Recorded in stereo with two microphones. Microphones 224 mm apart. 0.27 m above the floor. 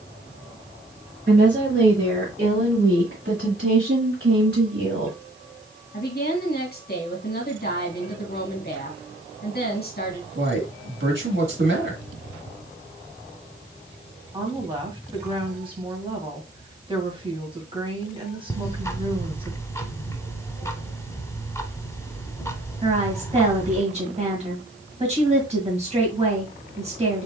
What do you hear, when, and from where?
1.3 s a woman speaking: 40° right (ahead or behind), 2.5 m; by 5.2 s 50° right (ahead or behind), 1.6 m
5.9 s a woman speaking: 45° left (ahead or behind), 2 m
10.3 s a man speaking: 55° right (ahead or behind), 2 m
14.3 s a woman speaking: 25° right (ahead or behind), 1.9 m
18.5 s ticking: 15° left (ahead or behind), 0.8 m
22.8 s a woman speaking: 30° right (ahead or behind), 2 m